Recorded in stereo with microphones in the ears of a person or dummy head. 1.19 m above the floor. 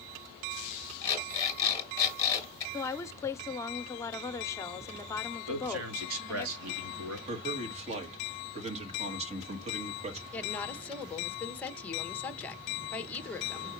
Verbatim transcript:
So I was placed along with a lot of other shells in the bottom of the boat. Sheriff's Express leaving for her hurried flight prevented Coniston from putting the question. Yet not a syllable has been said to you on the subject by either of them.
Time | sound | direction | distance
1.0 | an alarm clock | 15° left (ahead or behind) | 3.5 m
2.7 | a woman speaking | 15° left (ahead or behind) | 0.5 m
5.5 | a man speaking | 85° right | 2.5 m
7.3 | a man speaking | 35° right (ahead or behind) | 1.6 m
10.3 | a woman speaking | 10° left (ahead or behind) | 0.9 m